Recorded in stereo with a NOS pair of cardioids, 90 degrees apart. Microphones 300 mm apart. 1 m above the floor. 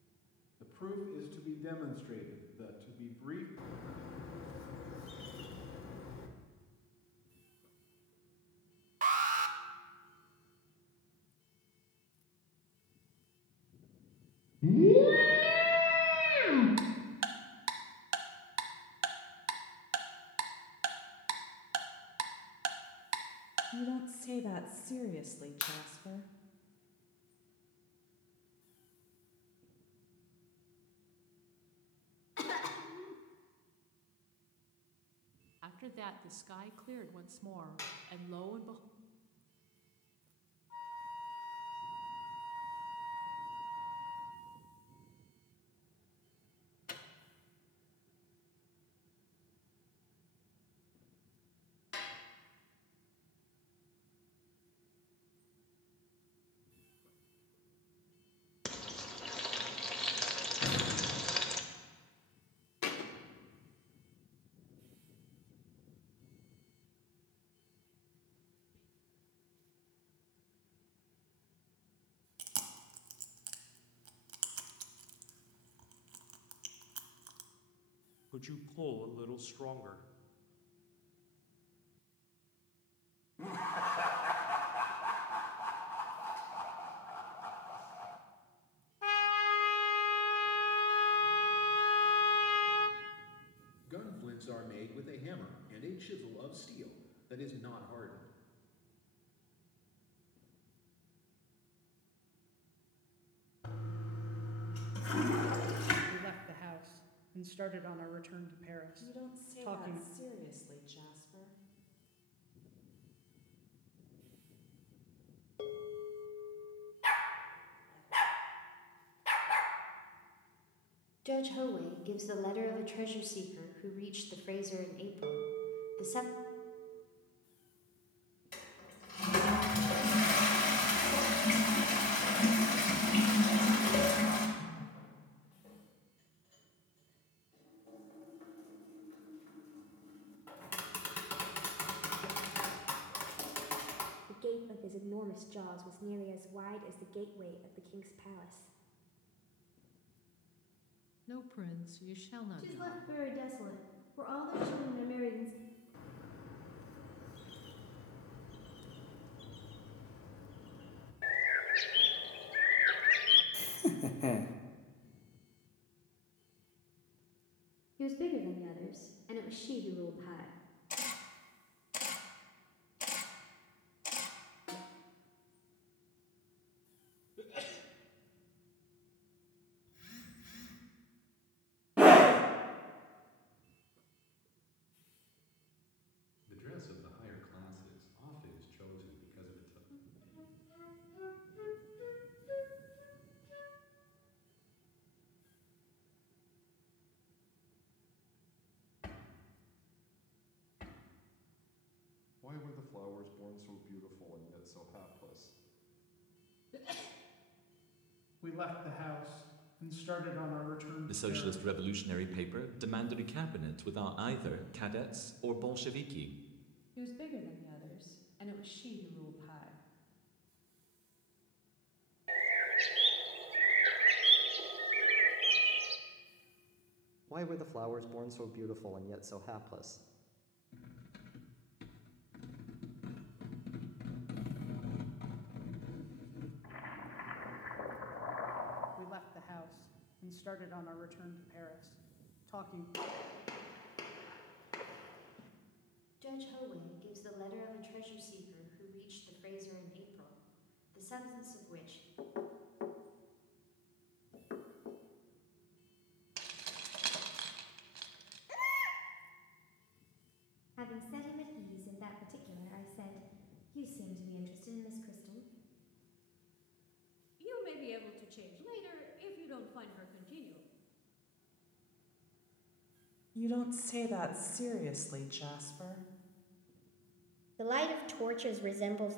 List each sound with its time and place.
0.6 s a man speaking: 55° left, 2.0 m
3.6 s a bird: 40° left, 1.1 m
9.0 s an alarm: 25° right, 0.7 m
14.6 s a scream: 40° left, 1.2 m
16.8 s ticking: 60° right, 0.8 m
23.7 s a woman speaking: 25° left, 0.6 m
25.6 s a clap: 65° left, 0.7 m
32.4 s a cough: 40° left, 1.4 m
35.6 s a woman speaking: 65° right, 0.5 m
37.8 s dishes clattering: 10° left, 0.9 m
40.7 s a flute: 65° left, 1.3 m
46.9 s a microwave: 30° left, 0.8 m
51.9 s dishes clattering: 35° left, 1.3 m
58.6 s frying: straight ahead, 0.9 m
60.6 s an explosion: 45° left, 1.1 m
62.8 s a thud: 70° left, 1.0 m
68.7 s whispering: 20° left, 0.5 m
72.4 s chewing: 50° right, 0.8 m
78.3 s a man speaking: 55° left, 0.6 m
83.4 s laughter: 5° left, 0.8 m
89.0 s a trumpet: 20° left, 1.8 m
93.8 s a man speaking: 40° left, 1.5 m
103.6 s a toilet flushing: 50° left, 1.9 m
106.1 s a man speaking: 30° right, 0.7 m
109.0 s a woman speaking: 20° left, 1.1 m
115.6 s a bell: 50° left, 0.7 m
117.0 s a dog barking: 20° left, 1.3 m
121.2 s a woman speaking: 25° left, 1.3 m
125.2 s a bell: 35° right, 0.6 m
128.5 s a toilet flushing: 25° left, 1.9 m
134.6 s a running tap: 20° left, 1.4 m
140.5 s tapping: 5° left, 1.3 m
144.3 s a woman speaking: 30° right, 0.7 m
151.3 s a woman speaking: 40° left, 0.6 m
152.6 s a woman speaking: 60° left, 1.0 m
154.5 s a thud: 60° left, 1.7 m
155.9 s a bird: 50° left, 0.8 m
161.2 s a bird: 60° left, 0.5 m
163.5 s laughter: 20° left, 0.7 m
168.0 s a woman speaking: 55° left, 1.5 m
170.9 s a camera shutter: 25° left, 0.7 m
174.7 s a snare drum: 50° left, 1.7 m
177.4 s a sneeze: 25° left, 1.1 m
179.9 s a phone buzzing: 25° left, 1.9 m
182.0 s a scream: 5° right, 0.5 m
186.5 s a man speaking: 60° left, 1.8 m
189.9 s a flute: 20° left, 1.5 m
199.0 s a drawer: 25° left, 1.6 m
202.4 s a man speaking: 10° left, 1.3 m
206.7 s a sneeze: 55° left, 1.4 m
208.4 s a man speaking: 70° left, 2 m
211.1 s a man speaking: 65° right, 0.7 m
217.0 s a woman speaking: 15° left, 1.4 m
222.3 s a bird: 20° right, 0.6 m
227.3 s a man speaking: 10° right, 0.6 m
230.7 s cutlery clinking: 35° left, 0.7 m
236.6 s boiling: 55° left, 1.9 m
239.0 s a man speaking: 10° left, 0.7 m
242.9 s a gunshot: 10° left, 1.0 m
246.2 s a woman speaking: 40° left, 1.8 m
252.2 s knocking: 35° left, 0.6 m
256.4 s keys jangling: 60° right, 0.8 m
258.5 s a baby crying: 35° left, 1.3 m
260.8 s a woman speaking: 60° left, 1.1 m
267.4 s a woman speaking: 55° left, 1.3 m
273.4 s a woman speaking: 5° left, 1.1 m
277.6 s a woman speaking: 25° right, 0.7 m